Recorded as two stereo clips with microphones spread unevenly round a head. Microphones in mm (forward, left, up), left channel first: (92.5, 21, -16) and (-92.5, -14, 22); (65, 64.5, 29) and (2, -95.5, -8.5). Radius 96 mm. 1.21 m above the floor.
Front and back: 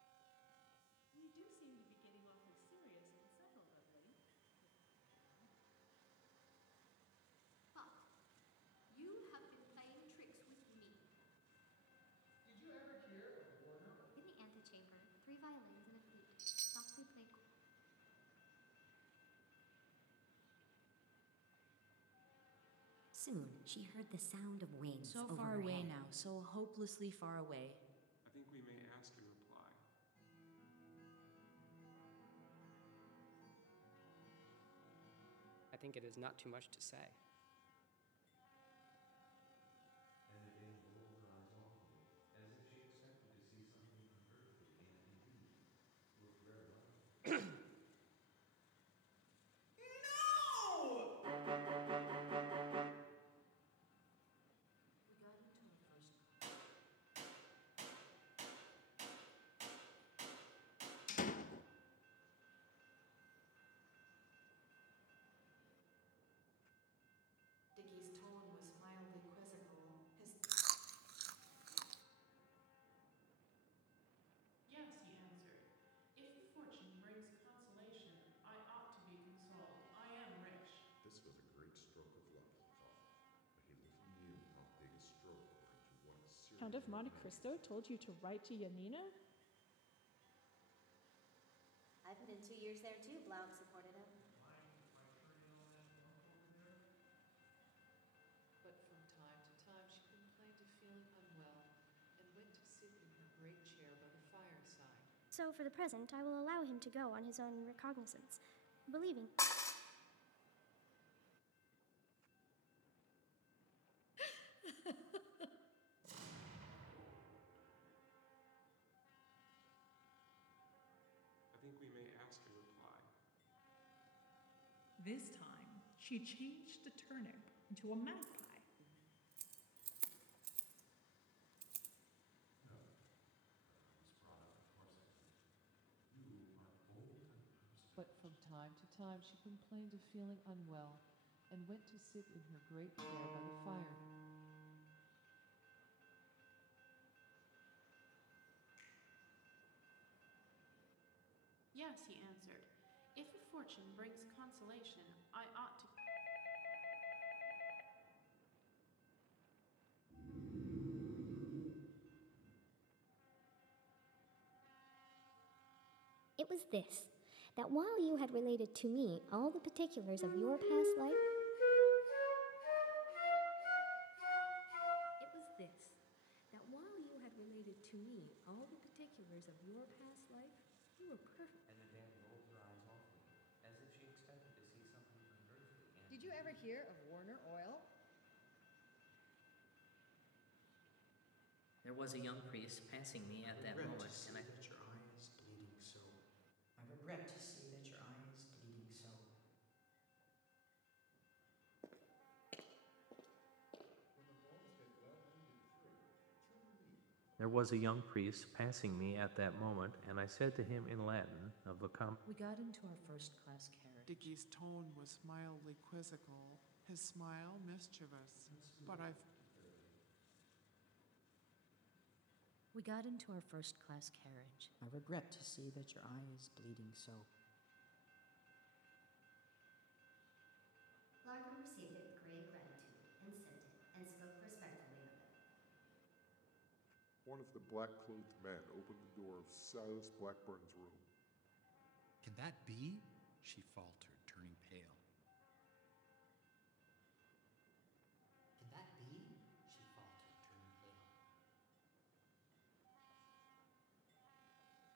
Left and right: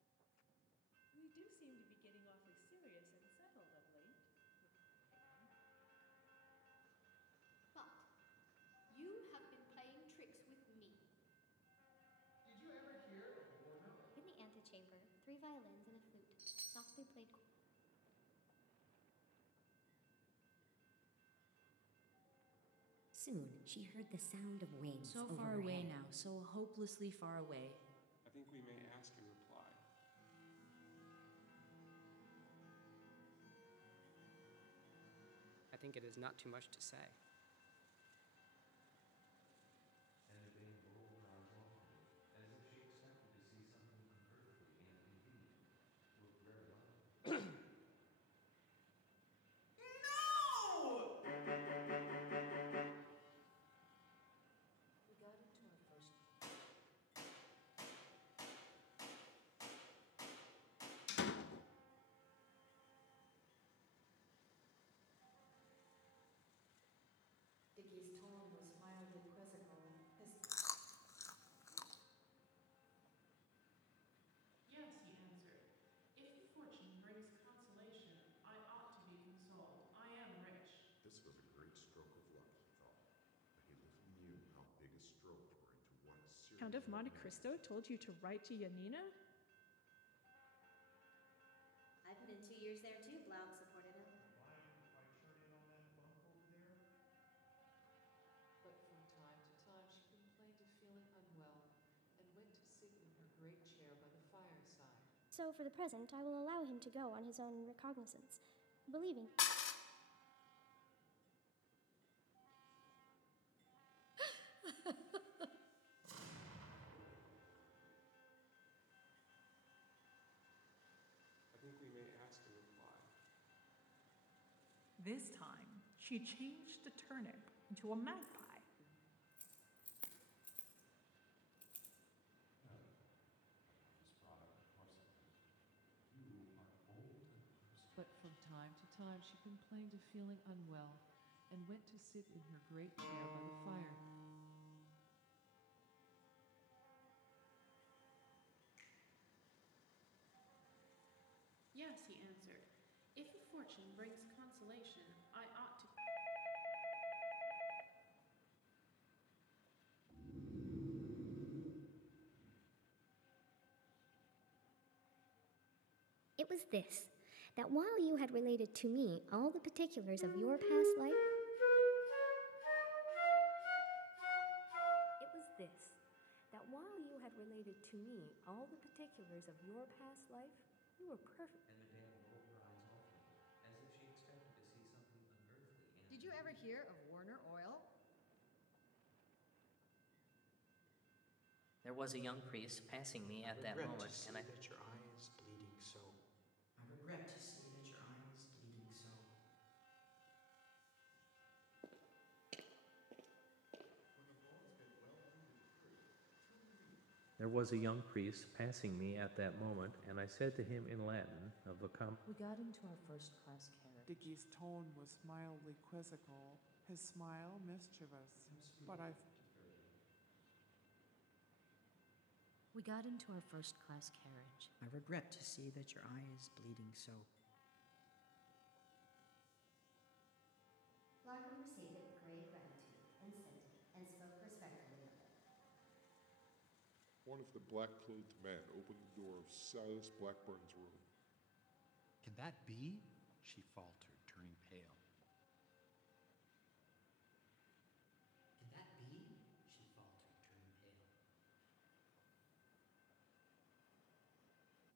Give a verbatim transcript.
You do seem to be getting awfully serious and settled of late. But you have been playing tricks with me. Did you ever hear of Warner? In the antechamber, three violins and a flute softly played. Soon, she heard the sound of wings. So far away now, so hopelessly far away. I think we may ask you to reply. I think it is not too much to say. Anything over our wrong, as if she expected to see something unearthly and indeed looked very well. No! We got into our first. Dickie's tone was mildly quizzical. His yes, he answered. If fortune brings consolation, I ought to be consoled. I am rich. This was a great stroke of luck, he thought, but he little knew how big a stroke or into what a serious. Count of Monte Cristo told you to write to Janina? I've been two years there too, Blount supported him. But from time to time she complained of feeling unwell and went to sit in her great chair by the fireside. So for the present, I will allow him to go on his own recognizance, believing. I think we may ask you to reply. This time, she changed a turnip into a magpie. No, Miss Prada, of course, you are old and but from time to time she complained of feeling unwell and went to sit in her great chair by the fire. Yes, he answered. If fortune brings consolation, I ought to. It was this, that while you had related to me all the particulars of your past life, it was this, that while you had related to me all the particulars of your past life, you were perfect. And the dam rolled her eyes alternately, as if she expected to see something unearthly. And did you ever hear of Warner Oil? There was a young priest passing me at that moment, and I regret to see that your eyes bleeding so. I regret to see that your eyes bleeding so. There was a young priest passing me at that moment, and I said to him in Latin of the comp. We got into our first-class carriage. Dickie's tone was mildly quizzical, his smile mischievous, but I've. We got into our first-class carriage. I regret to see that your eye is bleeding so. Larkin received it with grave gratitude, and sent it, and spoke respectfully of it. One of the black-clothed men opened the door of Silas Blackburn's room. Can that be? She faltered, turning pale. Can that be? She faltered, turning pale.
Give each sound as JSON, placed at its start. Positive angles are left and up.
{"t": 1.1, "sound": "a woman speaking", "azimuth_deg": 25, "distance_m": 3.0}
{"t": 7.8, "sound": "a woman speaking", "azimuth_deg": 15, "distance_m": 3.0}
{"t": 12.4, "sound": "a woman speaking", "azimuth_deg": 50, "distance_m": 9.0}
{"t": 14.2, "sound": "a woman speaking", "azimuth_deg": 10, "distance_m": 2.0}
{"t": 16.4, "sound": "a chime", "azimuth_deg": 160, "distance_m": 0.6}
{"t": 23.1, "sound": "a woman speaking", "azimuth_deg": -145, "distance_m": 1.2}
{"t": 25.0, "sound": "a woman speaking", "azimuth_deg": -135, "distance_m": 1.2}
{"t": 28.2, "sound": "a man speaking", "azimuth_deg": 15, "distance_m": 3.0}
{"t": 30.1, "sound": "a guitar", "azimuth_deg": 95, "distance_m": 9.0}
{"t": 35.7, "sound": "a man speaking", "azimuth_deg": -115, "distance_m": 0.6}
{"t": 40.3, "sound": "a man speaking", "azimuth_deg": 45, "distance_m": 7.0}
{"t": 47.2, "sound": "a cough", "azimuth_deg": 140, "distance_m": 1.0}
{"t": 49.8, "sound": "a shout", "azimuth_deg": 65, "distance_m": 5.5}
{"t": 51.2, "sound": "a violin", "azimuth_deg": 120, "distance_m": 1.4}
{"t": 55.1, "sound": "a woman speaking", "azimuth_deg": 10, "distance_m": 4.5}
{"t": 56.4, "sound": "a gunshot", "azimuth_deg": 140, "distance_m": 4.0}
{"t": 61.1, "sound": "a door slam", "azimuth_deg": 65, "distance_m": 0.7}
{"t": 67.8, "sound": "a woman speaking", "azimuth_deg": 170, "distance_m": 6.0}
{"t": 70.4, "sound": "chewing", "azimuth_deg": 150, "distance_m": 0.7}
{"t": 74.7, "sound": "a woman speaking", "azimuth_deg": -145, "distance_m": 7.5}
{"t": 81.0, "sound": "a man speaking", "azimuth_deg": 50, "distance_m": 3.5}
{"t": 86.6, "sound": "a woman speaking", "azimuth_deg": 45, "distance_m": 0.6}
{"t": 92.0, "sound": "a woman speaking", "azimuth_deg": 115, "distance_m": 3.0}
{"t": 94.2, "sound": "a man speaking", "azimuth_deg": 25, "distance_m": 6.5}
{"t": 98.6, "sound": "a woman speaking", "azimuth_deg": 140, "distance_m": 3.5}
{"t": 105.3, "sound": "a woman speaking", "azimuth_deg": -150, "distance_m": 0.5}
{"t": 109.4, "sound": "dishes clattering", "azimuth_deg": 90, "distance_m": 1.2}
{"t": 114.2, "sound": "a giggle", "azimuth_deg": -45, "distance_m": 0.8}
{"t": 116.0, "sound": "an explosion", "azimuth_deg": -120, "distance_m": 6.0}
{"t": 121.5, "sound": "a man speaking", "azimuth_deg": 175, "distance_m": 3.5}
{"t": 125.0, "sound": "a woman speaking", "azimuth_deg": -35, "distance_m": 1.9}
{"t": 128.2, "sound": "keys jangling", "azimuth_deg": 150, "distance_m": 1.6}
{"t": 132.6, "sound": "a man speaking", "azimuth_deg": 15, "distance_m": 7.5}
{"t": 138.0, "sound": "a woman speaking", "azimuth_deg": -100, "distance_m": 0.9}
{"t": 143.0, "sound": "a guitar", "azimuth_deg": 80, "distance_m": 4.0}
{"t": 148.8, "sound": "a finger snap", "azimuth_deg": 40, "distance_m": 8.5}
{"t": 151.7, "sound": "a woman speaking", "azimuth_deg": -155, "distance_m": 2.5}
{"t": 156.0, "sound": "a doorbell", "azimuth_deg": -15, "distance_m": 1.2}
{"t": 160.1, "sound": "snoring", "azimuth_deg": 170, "distance_m": 8.5}
{"t": 166.4, "sound": "a woman speaking", "azimuth_deg": -100, "distance_m": 0.6}
{"t": 170.2, "sound": "a flute", "azimuth_deg": 55, "distance_m": 4.5}
{"t": 175.2, "sound": "a woman speaking", "azimuth_deg": -15, "distance_m": 1.3}
{"t": 181.7, "sound": "a man speaking", "azimuth_deg": 110, "distance_m": 5.0}
{"t": 186.1, "sound": "a woman speaking", "azimuth_deg": 60, "distance_m": 1.1}
{"t": 191.8, "sound": "a man speaking", "azimuth_deg": -20, "distance_m": 1.8}
{"t": 193.4, "sound": "a man speaking", "azimuth_deg": -15, "distance_m": 3.5}
{"t": 196.8, "sound": "a man speaking", "azimuth_deg": 100, "distance_m": 8.5}
{"t": 201.8, "sound": "footsteps", "azimuth_deg": 180, "distance_m": 1.3}
{"t": 204.2, "sound": "a man speaking", "azimuth_deg": 65, "distance_m": 5.5}
{"t": 207.4, "sound": "a man speaking", "azimuth_deg": -150, "distance_m": 0.6}
{"t": 212.3, "sound": "a woman speaking", "azimuth_deg": 145, "distance_m": 1.5}
{"t": 214.1, "sound": "a woman speaking", "azimuth_deg": 180, "distance_m": 1.0}
{"t": 218.3, "sound": "a man speaking", "azimuth_deg": 60, "distance_m": 9.0}
{"t": 222.7, "sound": "a woman speaking", "azimuth_deg": -130, "distance_m": 0.6}
{"t": 224.8, "sound": "a man speaking", "azimuth_deg": 55, "distance_m": 0.7}
{"t": 231.2, "sound": "a woman speaking", "azimuth_deg": 170, "distance_m": 7.0}
{"t": 237.3, "sound": "a man speaking", "azimuth_deg": -65, "distance_m": 1.0}
{"t": 242.2, "sound": "a man speaking", "azimuth_deg": 165, "distance_m": 0.8}
{"t": 248.6, "sound": "a man speaking", "azimuth_deg": 120, "distance_m": 4.5}